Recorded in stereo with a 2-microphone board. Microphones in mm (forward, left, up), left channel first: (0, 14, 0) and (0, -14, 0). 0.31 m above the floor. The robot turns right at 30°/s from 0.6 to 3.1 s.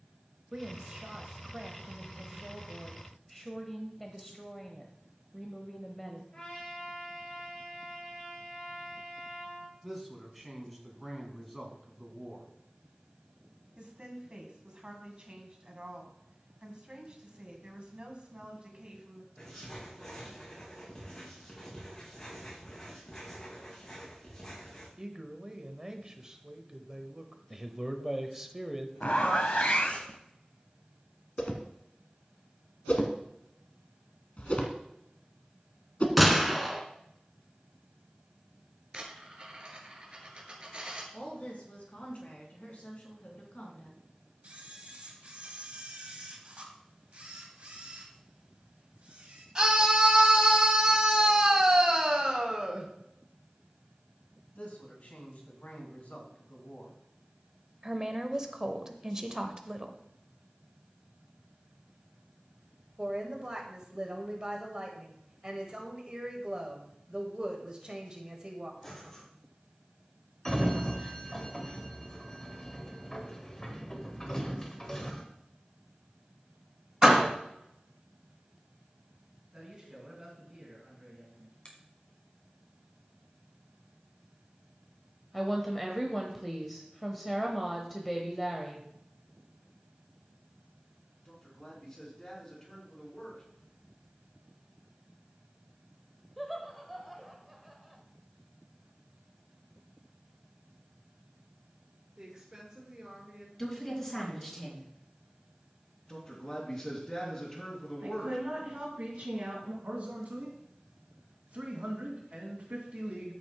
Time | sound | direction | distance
0.5 | a woman speaking | 65° right | 1.1 m
6.3 | a trumpet | 40° left (ahead or behind) | 5 m
9.8 | a man speaking | 5° right (ahead or behind) | 2.5 m
13.8 | a woman speaking | 40° right (ahead or behind) | 2 m
19.4 | writing | 25° left (ahead or behind) | 5 m
25.0 | a man speaking | 25° right (ahead or behind) | 1.0 m
27.5 | a man speaking | 15° right (ahead or behind) | 1.0 m
29.0 | a zipper | 60° left (ahead or behind) | 1.0 m
31.4 | a whoosh | 55° left (ahead or behind) | 1.5 m
36.2 | a gunshot | centre (ahead or behind) | 1.3 m
38.9 | a dropped coin | 40° right (ahead or behind) | 2 m
41.1 | a woman speaking | 55° left (ahead or behind) | 3 m
44.4 | a camera shutter | 50° right (ahead or behind) | 2 m
49.5 | a scream | 30° right (ahead or behind) | 2 m
54.5 | a man speaking | 60° left (ahead or behind) | 2.5 m
57.8 | a woman speaking | 25° right (ahead or behind) | 0.9 m
63.0 | a woman speaking | 35° right (ahead or behind) | 1.7 m
68.8 | breathing | 20° left (ahead or behind) | 5.5 m
70.5 | a sliding door | 20° left (ahead or behind) | 1.2 m
77.0 | a door slam | 30° right (ahead or behind) | 2.5 m
79.5 | a man speaking | 35° right (ahead or behind) | 3 m
81.7 | a finger snap | 40° left (ahead or behind) | 1.9 m
85.3 | a woman speaking | centre (ahead or behind) | 1.1 m
91.2 | a man speaking | 25° left (ahead or behind) | 4 m
96.4 | laughter | 5° right (ahead or behind) | 1.0 m
102.2 | a woman speaking | 25° right (ahead or behind) | 5 m
103.6 | a woman speaking | 15° left (ahead or behind) | 4 m
106.1 | a man speaking | 25° left (ahead or behind) | 3 m
108.0 | a woman speaking | 60° right (ahead or behind) | 4.5 m
109.8 | a man speaking | 60° right (ahead or behind) | 3 m